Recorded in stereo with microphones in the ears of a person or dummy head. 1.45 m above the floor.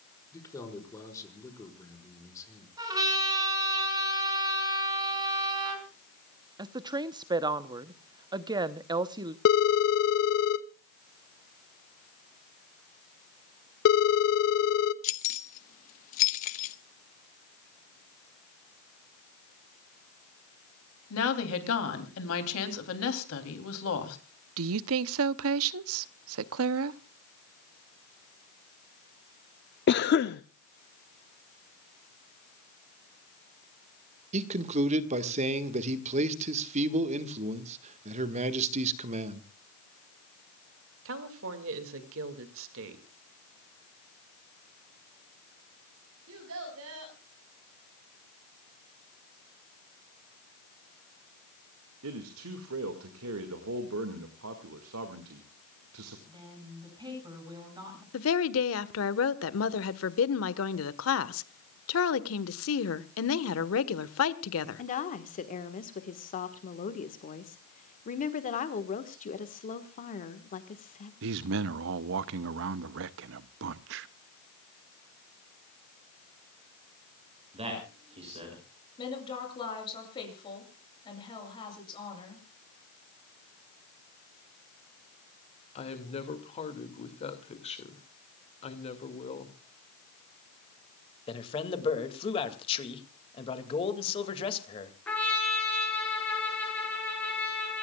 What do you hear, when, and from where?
0.3 s a man speaking: 15° left (ahead or behind), 5 m
2.8 s a trumpet: 15° right (ahead or behind), 5 m
6.6 s a woman speaking: 20° right (ahead or behind), 0.7 m
9.4 s a phone ringing: 50° left (ahead or behind), 0.7 m
15.0 s keys jangling: 40° left (ahead or behind), 1.1 m
21.1 s a woman speaking: 80° left, 3 m
24.6 s a woman speaking: 75° right (ahead or behind), 0.7 m
29.9 s a cough: 50° left (ahead or behind), 0.6 m
34.3 s a man speaking: 30° right (ahead or behind), 1.5 m
41.0 s a woman speaking: 70° right (ahead or behind), 2 m
46.3 s a child speaking: 80° right, 7 m
52.0 s a man speaking: 85° right, 1.8 m
56.3 s a woman speaking: 20° right (ahead or behind), 7 m
58.1 s a woman speaking: 75° left (ahead or behind), 1.2 m
64.8 s a woman speaking: 35° left (ahead or behind), 1.4 m
71.2 s a man speaking: 60° right (ahead or behind), 0.6 m
77.5 s a man speaking: 30° right (ahead or behind), 6 m
79.0 s a woman speaking: 25° left (ahead or behind), 8 m
85.8 s a woman speaking: 30° left (ahead or behind), 2 m
91.3 s a man speaking: 30° left (ahead or behind), 2 m
95.1 s a trumpet: 5° left (ahead or behind), 5 m